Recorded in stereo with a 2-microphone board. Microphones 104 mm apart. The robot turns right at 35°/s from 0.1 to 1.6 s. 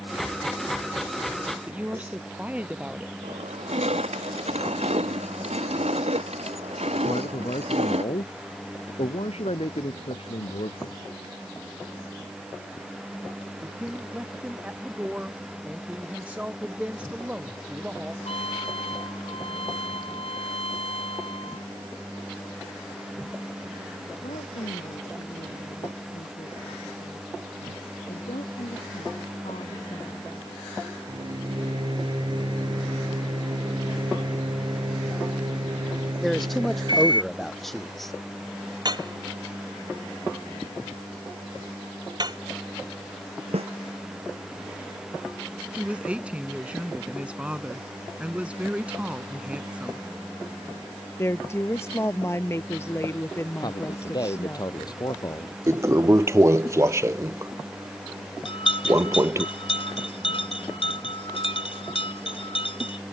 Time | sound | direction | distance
1.7 | a woman speaking | 15° right (ahead or behind) | ?
3.2 | crushing | 85° right | ?
7.0 | a man speaking | 75° left (ahead or behind) | ?
13.6 | a man speaking | 15° right (ahead or behind) | ?
18.2 | a trumpet | 70° left (ahead or behind) | ?
24.2 | a woman speaking | 80° left | ?
31.1 | a microwave | 50° right (ahead or behind) | ?
36.2 | a man speaking | centre (ahead or behind) | ?
38.9 | hammering | 40° right (ahead or behind) | ?
43.5 | a snare drum | 70° right (ahead or behind) | ?
45.7 | a woman speaking | 10° right (ahead or behind) | ?
51.2 | a woman speaking | 25° left (ahead or behind) | ?
53.6 | a man speaking | 40° left (ahead or behind) | ?
55.7 | a toilet flushing | 25° right (ahead or behind) | ?
58.5 | a bell | 55° left (ahead or behind) | ?